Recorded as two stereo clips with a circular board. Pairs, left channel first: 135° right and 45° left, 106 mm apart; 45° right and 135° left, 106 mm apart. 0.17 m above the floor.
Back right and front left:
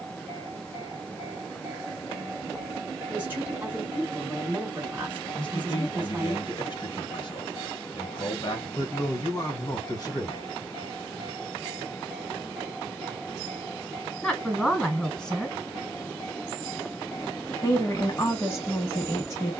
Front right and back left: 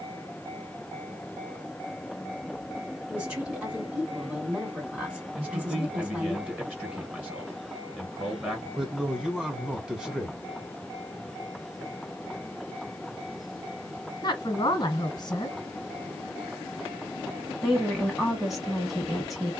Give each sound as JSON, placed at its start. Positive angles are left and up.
{"t": 3.1, "sound": "a woman speaking", "azimuth_deg": 80, "distance_m": 1.7}
{"t": 5.3, "sound": "a man speaking", "azimuth_deg": -155, "distance_m": 2.0}
{"t": 8.8, "sound": "a man speaking", "azimuth_deg": -145, "distance_m": 1.9}
{"t": 14.2, "sound": "a woman speaking", "azimuth_deg": -50, "distance_m": 1.9}
{"t": 17.6, "sound": "a woman speaking", "azimuth_deg": -140, "distance_m": 1.2}